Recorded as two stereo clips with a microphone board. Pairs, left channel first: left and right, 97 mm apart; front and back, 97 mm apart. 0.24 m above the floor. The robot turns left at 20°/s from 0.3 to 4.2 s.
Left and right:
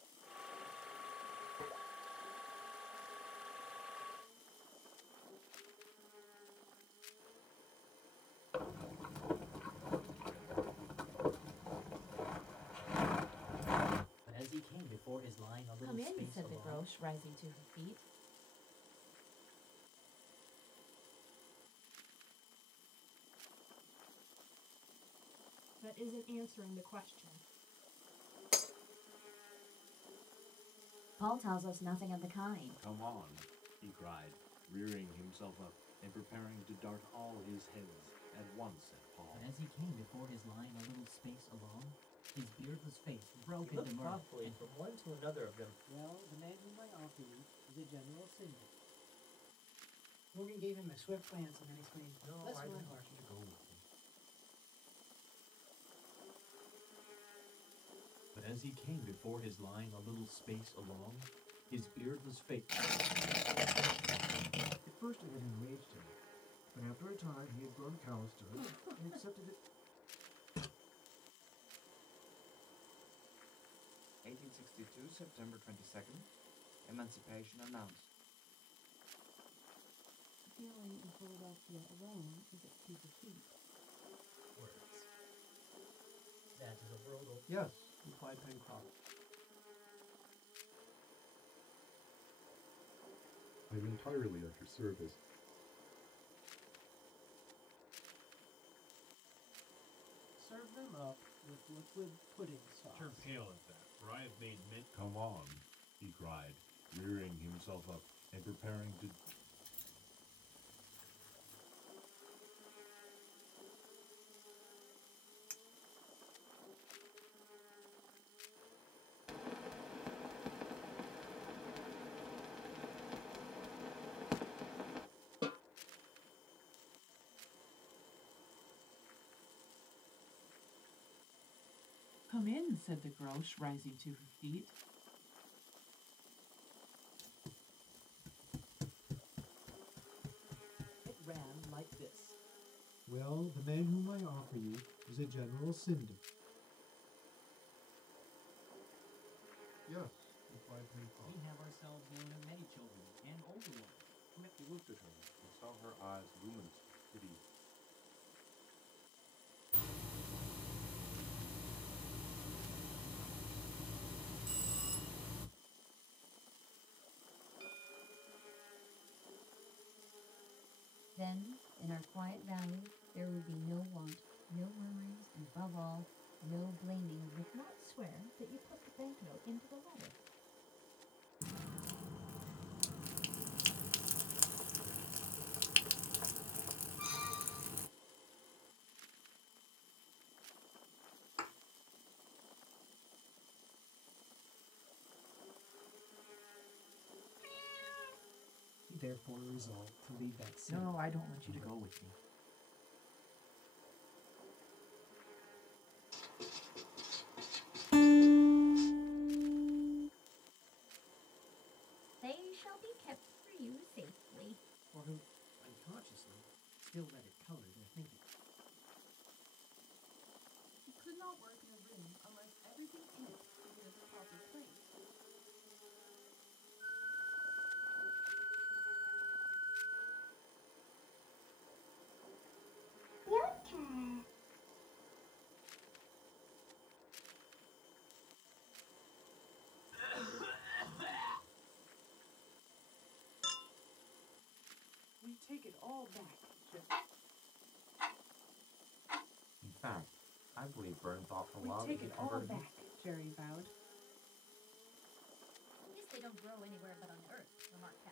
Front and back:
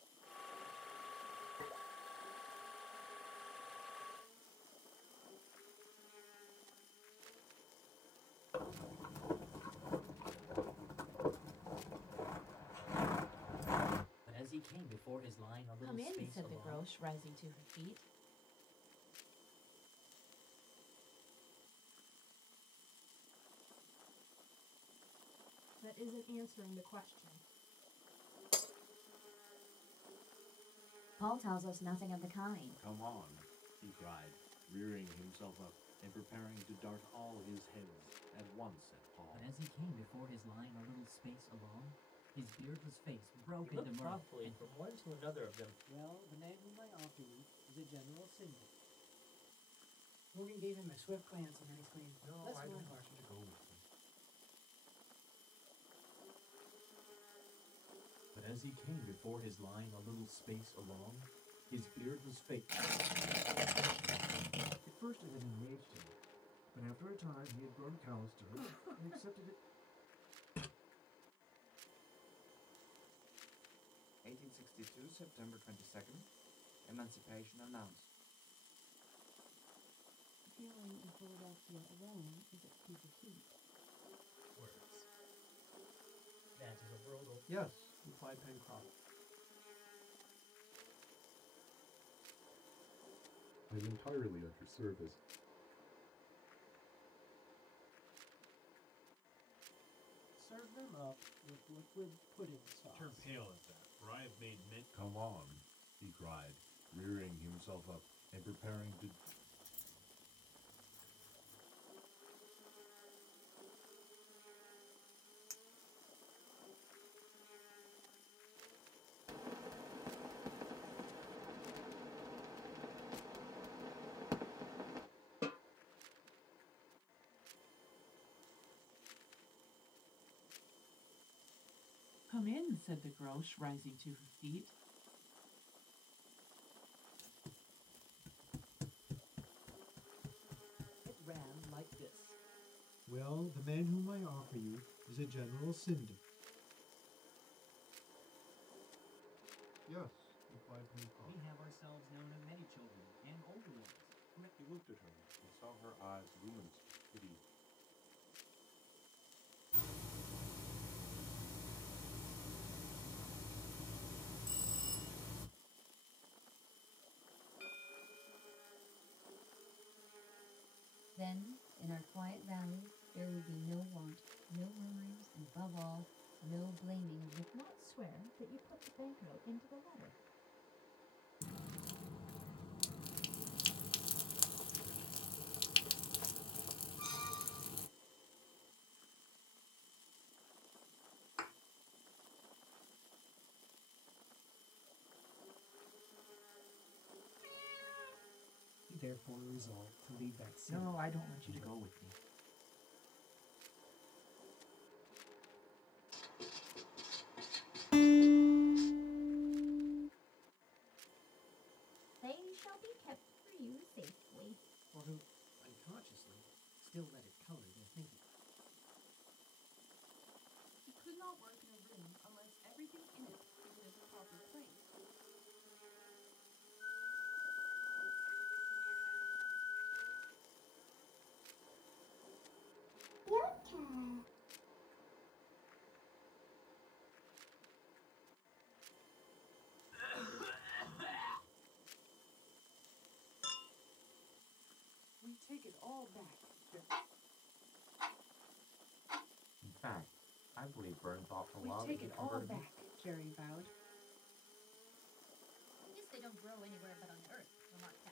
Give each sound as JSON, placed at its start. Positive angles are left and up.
{"t": 1.6, "sound": "tapping", "azimuth_deg": -130, "distance_m": 1.4}
{"t": 8.5, "sound": "breathing", "azimuth_deg": 15, "distance_m": 0.7}
{"t": 14.3, "sound": "a man speaking", "azimuth_deg": -95, "distance_m": 1.4}
{"t": 15.8, "sound": "a woman speaking", "azimuth_deg": 65, "distance_m": 1.3}
{"t": 25.8, "sound": "a woman speaking", "azimuth_deg": -25, "distance_m": 1.6}
{"t": 28.5, "sound": "breaking glass", "azimuth_deg": -170, "distance_m": 0.7}
{"t": 31.2, "sound": "a woman speaking", "azimuth_deg": -45, "distance_m": 1.0}
{"t": 32.8, "sound": "a man speaking", "azimuth_deg": -35, "distance_m": 0.9}
{"t": 39.3, "sound": "a man speaking", "azimuth_deg": 140, "distance_m": 1.4}
{"t": 43.6, "sound": "a man speaking", "azimuth_deg": 70, "distance_m": 1.3}
{"t": 45.9, "sound": "a man speaking", "azimuth_deg": 110, "distance_m": 1.7}
{"t": 50.3, "sound": "a man speaking", "azimuth_deg": 155, "distance_m": 1.6}
{"t": 52.2, "sound": "a man speaking", "azimuth_deg": 60, "distance_m": 1.7}
{"t": 58.4, "sound": "a man speaking", "azimuth_deg": 160, "distance_m": 1.2}
{"t": 62.7, "sound": "tearing paper", "azimuth_deg": 155, "distance_m": 0.5}
{"t": 64.9, "sound": "a man speaking", "azimuth_deg": 175, "distance_m": 1.9}
{"t": 68.5, "sound": "a giggle", "azimuth_deg": -90, "distance_m": 1.1}
{"t": 70.6, "sound": "a splash", "azimuth_deg": 60, "distance_m": 0.5}
{"t": 74.2, "sound": "a man speaking", "azimuth_deg": -35, "distance_m": 1.1}
{"t": 80.5, "sound": "a woman speaking", "azimuth_deg": -130, "distance_m": 1.1}
{"t": 84.6, "sound": "a man speaking", "azimuth_deg": -100, "distance_m": 1.7}
{"t": 87.5, "sound": "a man speaking", "azimuth_deg": 55, "distance_m": 1.1}
{"t": 93.7, "sound": "a man speaking", "azimuth_deg": 170, "distance_m": 1.6}
{"t": 100.4, "sound": "a woman speaking", "azimuth_deg": -15, "distance_m": 1.2}
{"t": 102.9, "sound": "a man speaking", "azimuth_deg": -55, "distance_m": 1.8}
{"t": 104.9, "sound": "a man speaking", "azimuth_deg": -155, "distance_m": 1.3}
{"t": 109.3, "sound": "keys jangling", "azimuth_deg": 15, "distance_m": 1.2}
{"t": 115.5, "sound": "a clink", "azimuth_deg": 20, "distance_m": 0.6}
{"t": 119.3, "sound": "a pop", "azimuth_deg": -165, "distance_m": 0.8}
{"t": 125.4, "sound": "a snare drum", "azimuth_deg": -120, "distance_m": 1.1}
{"t": 132.3, "sound": "a woman speaking", "azimuth_deg": 45, "distance_m": 1.2}
{"t": 137.2, "sound": "tape being pulled", "azimuth_deg": -125, "distance_m": 0.6}
{"t": 141.1, "sound": "a man speaking", "azimuth_deg": -135, "distance_m": 1.3}
{"t": 143.1, "sound": "a man speaking", "azimuth_deg": 85, "distance_m": 1.2}
{"t": 149.9, "sound": "a man speaking", "azimuth_deg": -100, "distance_m": 2.0}
{"t": 151.2, "sound": "a man speaking", "azimuth_deg": 140, "distance_m": 1.5}
{"t": 154.6, "sound": "a man speaking", "azimuth_deg": 45, "distance_m": 1.1}
{"t": 159.7, "sound": "a hiss", "azimuth_deg": -25, "distance_m": 1.7}
{"t": 164.5, "sound": "a bell", "azimuth_deg": -10, "distance_m": 0.8}
{"t": 167.6, "sound": "a bell", "azimuth_deg": -110, "distance_m": 1.3}
{"t": 171.2, "sound": "a woman speaking", "azimuth_deg": -140, "distance_m": 1.7}
{"t": 177.5, "sound": "a woman speaking", "azimuth_deg": -30, "distance_m": 1.8}
{"t": 181.4, "sound": "dripping", "azimuth_deg": -25, "distance_m": 0.5}
{"t": 187.0, "sound": "a squeak", "azimuth_deg": -20, "distance_m": 1.3}
{"t": 191.4, "sound": "a thud", "azimuth_deg": -90, "distance_m": 1.3}
{"t": 197.4, "sound": "a cat meowing", "azimuth_deg": 150, "distance_m": 1.0}
{"t": 198.9, "sound": "a man speaking", "azimuth_deg": -50, "distance_m": 1.4}
{"t": 200.7, "sound": "a man speaking", "azimuth_deg": 45, "distance_m": 1.1}
{"t": 206.1, "sound": "writing", "azimuth_deg": -60, "distance_m": 1.4}
{"t": 207.9, "sound": "a guitar", "azimuth_deg": -100, "distance_m": 1.0}
{"t": 212.2, "sound": "a woman speaking", "azimuth_deg": -20, "distance_m": 1.9}
{"t": 214.9, "sound": "a man speaking", "azimuth_deg": 50, "distance_m": 1.2}
{"t": 220.9, "sound": "a woman speaking", "azimuth_deg": -85, "distance_m": 1.9}
{"t": 226.8, "sound": "a flute", "azimuth_deg": -60, "distance_m": 0.5}
{"t": 233.3, "sound": "a child speaking", "azimuth_deg": -165, "distance_m": 0.7}
{"t": 239.9, "sound": "a cough", "azimuth_deg": -70, "distance_m": 1.3}
{"t": 243.4, "sound": "a clink", "azimuth_deg": 10, "distance_m": 0.7}
{"t": 245.2, "sound": "a woman speaking", "azimuth_deg": -40, "distance_m": 1.2}
{"t": 246.9, "sound": "ticking", "azimuth_deg": -150, "distance_m": 1.4}
{"t": 249.6, "sound": "a man speaking", "azimuth_deg": -55, "distance_m": 1.5}
{"t": 251.6, "sound": "a woman speaking", "azimuth_deg": -115, "distance_m": 1.4}
{"t": 255.9, "sound": "a woman speaking", "azimuth_deg": -70, "distance_m": 1.0}